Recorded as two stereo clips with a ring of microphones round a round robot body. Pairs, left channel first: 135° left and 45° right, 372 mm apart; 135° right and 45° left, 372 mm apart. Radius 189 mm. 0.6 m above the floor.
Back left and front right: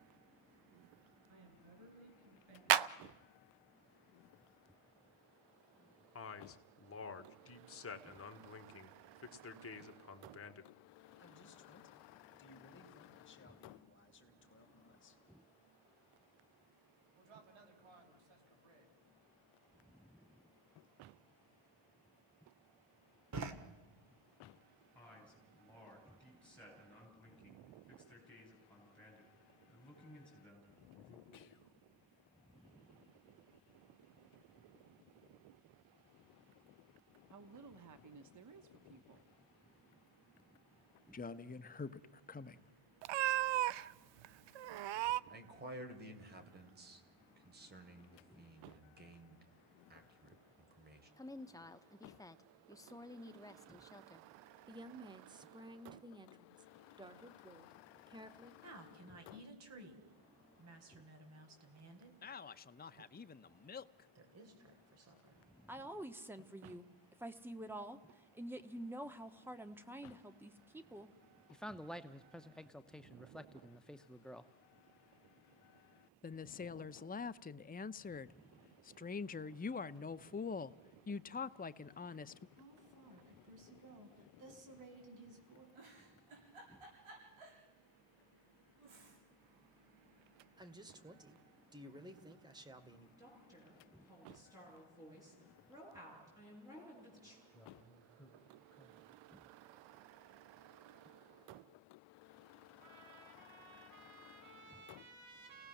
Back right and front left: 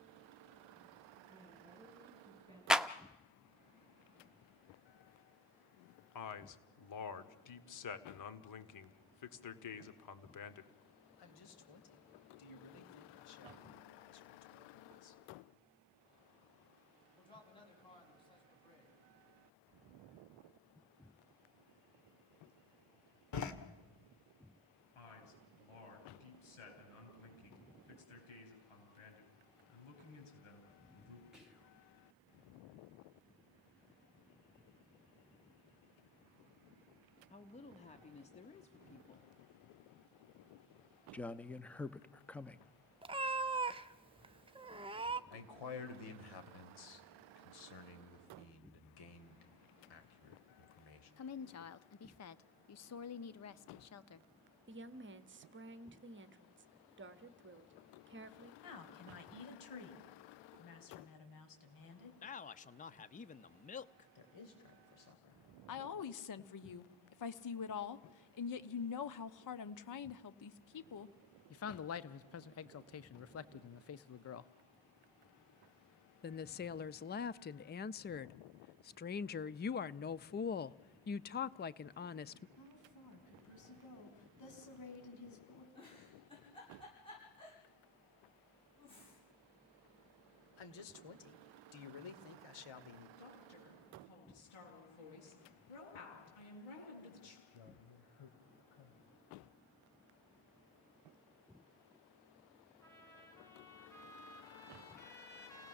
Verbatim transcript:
Eyes, large, deep-set, and unblinking, fix their gaze upon the bandit. I'm just twenty. Do you really think I should have been extra twelve? We'll drop another car on Cessna Bridge. Eyes, large, deep-set, and unblinking, fix their gaze upon the bandit, and looking into them, provoke you. How little happiness there is for people. Johnny and Herbert are coming. I inquired of the inhabitants concerning the fiend and gained accurate information. Come in, child, and be fed. You sorely need rest and shelter. The young man sprang to the entrance, darted through, carefully. How can I eat a tree? Master Meadowmouse demanded. Now I shall not have even the milk. There is time for supper. I always send for you. I see you at all, and yet you know how hard I'm trying to help these people. He found the light of his present exaltation reflected in the face of the girl. Then the sailors laughed and answered, "Stranger, you are no fool. You talk like an honest..." How far could Percy go, thus arrayed in his glory? I'm just twenty. Do you really think I shall be... Doctor, called a startled voice. Row out. I am right under the tree.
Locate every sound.
1.3 s a woman speaking: 35° right, 8.5 m
2.7 s a clap: 45° right, 0.6 m
6.2 s a man speaking: 170° right, 1.8 m
11.2 s a man speaking: 165° right, 3 m
17.1 s a man speaking: 55° right, 5.5 m
23.3 s a door slam: 90° right, 1.8 m
24.9 s a man speaking: 140° right, 9.5 m
31.3 s whispering: 135° left, 1.1 m
37.3 s a woman speaking: 65° right, 1.1 m
41.1 s a man speaking: 145° left, 0.7 m
43.0 s a cat meowing: 30° right, 0.6 m
45.3 s a man speaking: 110° right, 3 m
51.2 s a woman speaking: 150° right, 1.0 m
54.7 s a woman speaking: 25° left, 1.1 m
58.6 s a woman speaking: 95° right, 4 m
62.2 s a man speaking: 175° left, 0.6 m
64.2 s a woman speaking: 95° right, 3 m
65.7 s a woman speaking: 130° right, 1.2 m
71.5 s a man speaking: 140° right, 0.7 m
76.2 s a woman speaking: 175° right, 0.6 m
82.6 s a woman speaking: 90° right, 6 m
85.8 s a giggle: 60° right, 8.5 m
90.6 s a man speaking: 125° right, 1.9 m
93.2 s a woman speaking: 125° right, 9.5 m
97.5 s a man speaking: 140° right, 3 m
102.8 s a trumpet: 50° right, 4.5 m